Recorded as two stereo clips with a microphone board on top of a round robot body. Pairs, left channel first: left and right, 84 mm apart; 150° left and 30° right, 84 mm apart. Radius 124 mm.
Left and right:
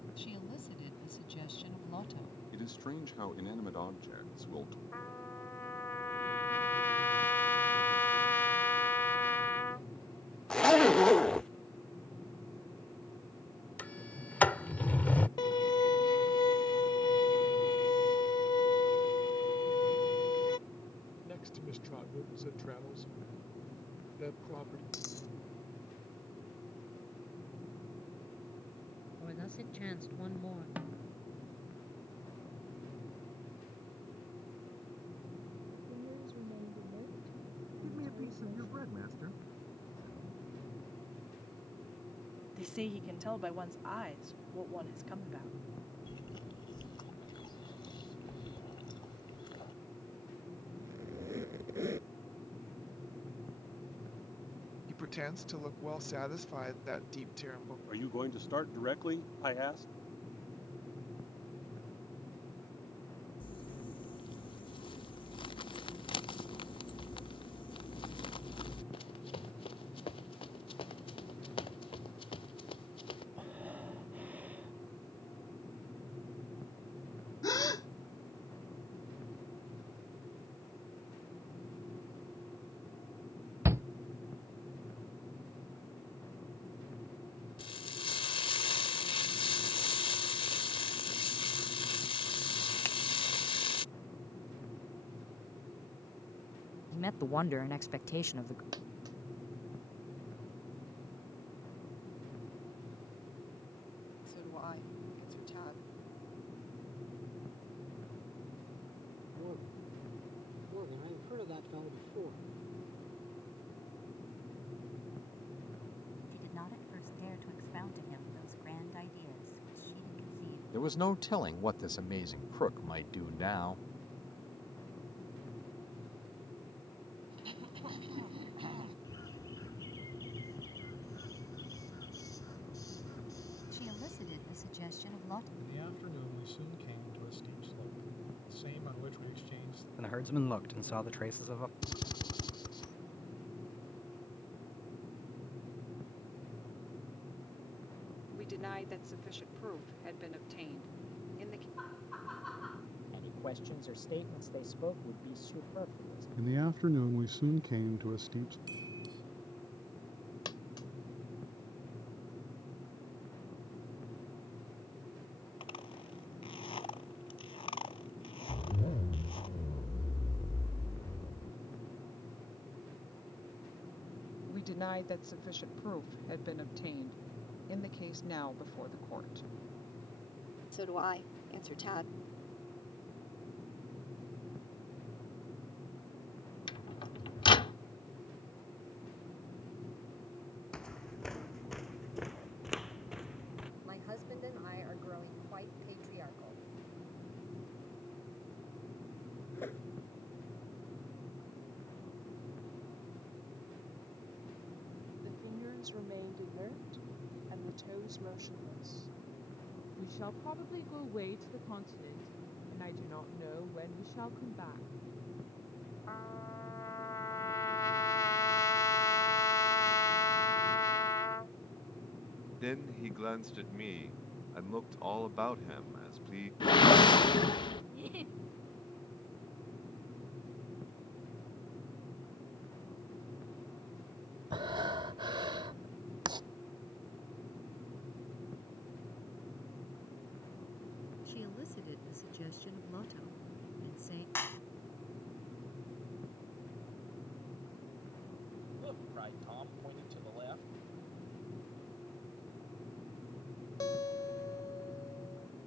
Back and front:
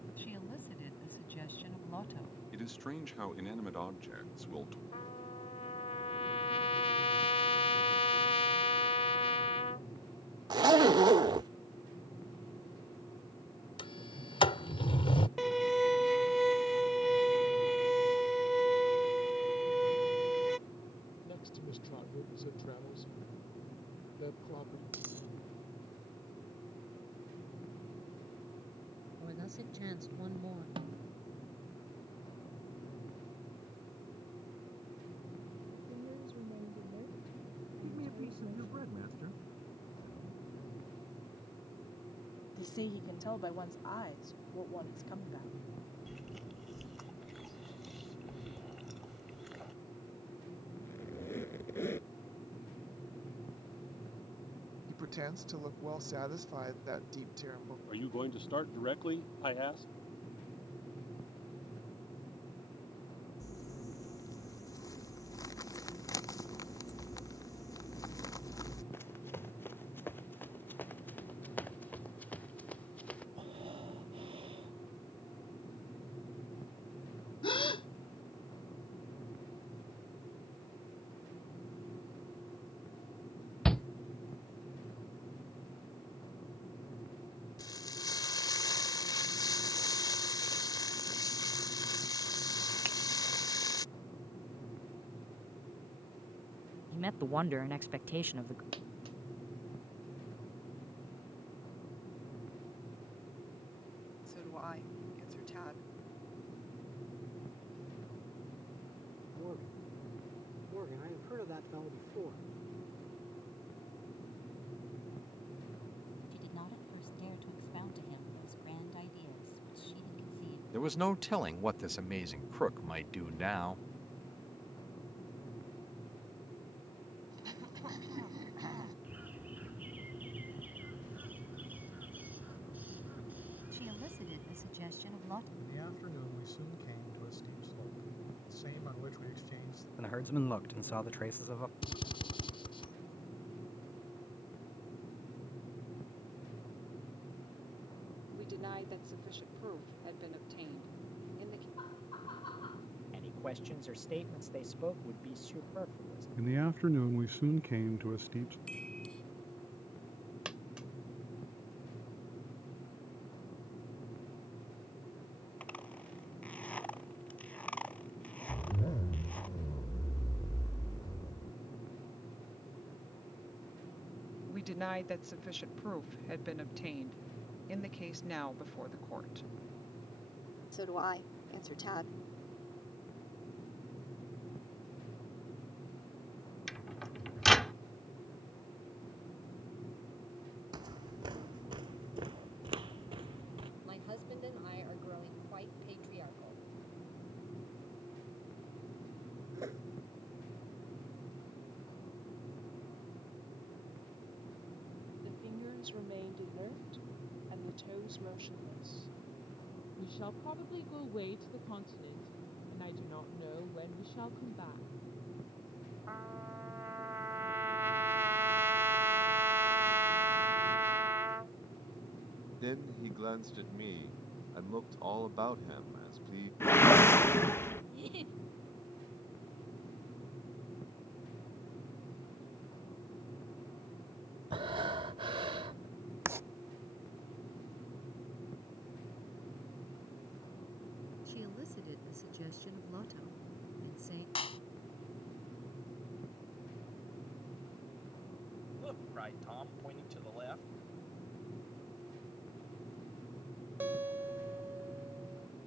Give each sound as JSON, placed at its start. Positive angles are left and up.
{"t": 0.2, "sound": "a woman speaking", "azimuth_deg": 80}
{"t": 2.5, "sound": "a man speaking", "azimuth_deg": 65}
{"t": 4.9, "sound": "a trumpet", "azimuth_deg": 160}
{"t": 10.5, "sound": "a zipper", "azimuth_deg": 10}
{"t": 13.8, "sound": "a sliding door", "azimuth_deg": 165}
{"t": 15.4, "sound": "a violin", "azimuth_deg": 60}
{"t": 21.2, "sound": "a man speaking", "azimuth_deg": 170}
{"t": 24.9, "sound": "a dropped coin", "azimuth_deg": 40}
{"t": 29.2, "sound": "a man speaking", "azimuth_deg": 15}
{"t": 30.8, "sound": "a snare drum", "azimuth_deg": -15}
{"t": 35.7, "sound": "a woman speaking", "azimuth_deg": -55}
{"t": 37.8, "sound": "a man speaking", "azimuth_deg": -35}
{"t": 42.6, "sound": "a woman speaking", "azimuth_deg": -170}
{"t": 46.1, "sound": "chewing", "azimuth_deg": 60}
{"t": 50.8, "sound": "a squeak", "azimuth_deg": -145}
{"t": 54.9, "sound": "a woman speaking", "azimuth_deg": 5}
{"t": 57.9, "sound": "a man speaking", "azimuth_deg": 135}
{"t": 63.4, "sound": "crumpling", "azimuth_deg": 105}
{"t": 68.9, "sound": "running footsteps", "azimuth_deg": 85}
{"t": 73.4, "sound": "breathing", "azimuth_deg": -15}
{"t": 77.4, "sound": "a gasp", "azimuth_deg": 135}
{"t": 83.7, "sound": "a shout", "azimuth_deg": -130}
{"t": 87.6, "sound": "frying", "azimuth_deg": 105}
{"t": 92.8, "sound": "a finger snap", "azimuth_deg": 30}
{"t": 96.9, "sound": "a man speaking", "azimuth_deg": 35}
{"t": 98.7, "sound": "a dropped coin", "azimuth_deg": -45}
{"t": 104.3, "sound": "a woman speaking", "azimuth_deg": 70}
{"t": 109.3, "sound": "a man speaking", "azimuth_deg": -90}
{"t": 116.3, "sound": "a woman speaking", "azimuth_deg": 155}
{"t": 120.7, "sound": "a man speaking", "azimuth_deg": 60}
{"t": 127.3, "sound": "throat clearing", "azimuth_deg": -75}
{"t": 129.0, "sound": "a bird", "azimuth_deg": 40}
{"t": 133.7, "sound": "a woman speaking", "azimuth_deg": 35}
{"t": 135.6, "sound": "a man speaking", "azimuth_deg": 105}
{"t": 140.0, "sound": "a man speaking", "azimuth_deg": 130}
{"t": 141.8, "sound": "a drill", "azimuth_deg": 130}
{"t": 148.3, "sound": "a woman speaking", "azimuth_deg": 0}
{"t": 151.8, "sound": "laughter", "azimuth_deg": 180}
{"t": 153.1, "sound": "a man speaking", "azimuth_deg": 55}
{"t": 156.4, "sound": "a man speaking", "azimuth_deg": -85}
{"t": 158.7, "sound": "a chime", "azimuth_deg": -130}
{"t": 160.4, "sound": "a dropped coin", "azimuth_deg": 50}
{"t": 165.6, "sound": "a zipper", "azimuth_deg": 75}
{"t": 168.5, "sound": "a zipper", "azimuth_deg": 105}
{"t": 174.5, "sound": "a woman speaking", "azimuth_deg": 60}
{"t": 180.7, "sound": "a woman speaking", "azimuth_deg": 115}
{"t": 186.7, "sound": "a microwave", "azimuth_deg": 65}
{"t": 190.7, "sound": "footsteps", "azimuth_deg": 10}
{"t": 193.8, "sound": "a woman speaking", "azimuth_deg": -35}
{"t": 199.5, "sound": "a whoosh", "azimuth_deg": 25}
{"t": 205.2, "sound": "a woman speaking", "azimuth_deg": -45}
{"t": 210.0, "sound": "a woman speaking", "azimuth_deg": 140}
{"t": 216.1, "sound": "a trumpet", "azimuth_deg": 35}
{"t": 222.6, "sound": "a man speaking", "azimuth_deg": -10}
{"t": 226.6, "sound": "a whoosh", "azimuth_deg": 95}
{"t": 227.9, "sound": "a giggle", "azimuth_deg": -15}
{"t": 234.5, "sound": "breathing", "azimuth_deg": -55}
{"t": 236.2, "sound": "writing", "azimuth_deg": -85}
{"t": 241.2, "sound": "a woman speaking", "azimuth_deg": 30}
{"t": 244.3, "sound": "a clap", "azimuth_deg": 155}
{"t": 248.8, "sound": "a man speaking", "azimuth_deg": -115}
{"t": 253.8, "sound": "a guitar", "azimuth_deg": 40}